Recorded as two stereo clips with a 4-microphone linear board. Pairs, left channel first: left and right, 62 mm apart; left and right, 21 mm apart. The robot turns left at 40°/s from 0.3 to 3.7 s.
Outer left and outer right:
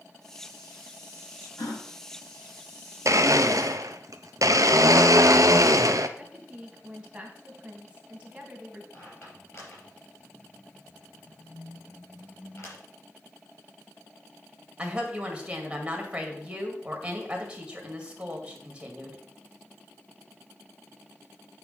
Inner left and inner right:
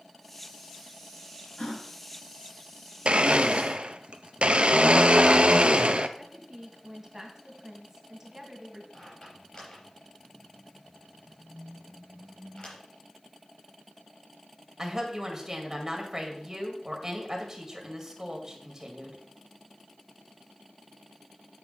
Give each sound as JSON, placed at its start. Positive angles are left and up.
{"t": 1.6, "sound": "a gasp", "side_deg": 70, "distance_m": 2.5}
{"t": 3.0, "sound": "a blender", "side_deg": -60, "distance_m": 0.6}
{"t": 6.2, "sound": "a woman speaking", "side_deg": -20, "distance_m": 2.0}
{"t": 8.9, "sound": "a squeak", "side_deg": 50, "distance_m": 5.0}
{"t": 14.8, "sound": "a woman speaking", "side_deg": -15, "distance_m": 2.0}